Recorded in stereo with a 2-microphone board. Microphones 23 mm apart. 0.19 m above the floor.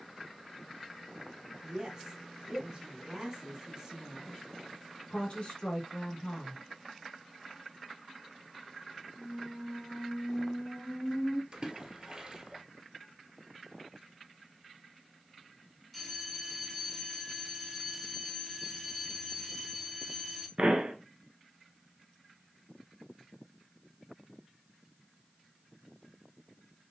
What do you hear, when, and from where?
1.6 s a woman speaking: 30° right (ahead or behind), 1.3 m
5.1 s a woman speaking: 40° left (ahead or behind), 1.6 m
9.2 s a squeak: 30° left (ahead or behind), 1.1 m
11.5 s a splash: 30° right (ahead or behind), 1.2 m
15.9 s a bell: 5° left (ahead or behind), 1.5 m
20.6 s a pop: 50° right (ahead or behind), 0.6 m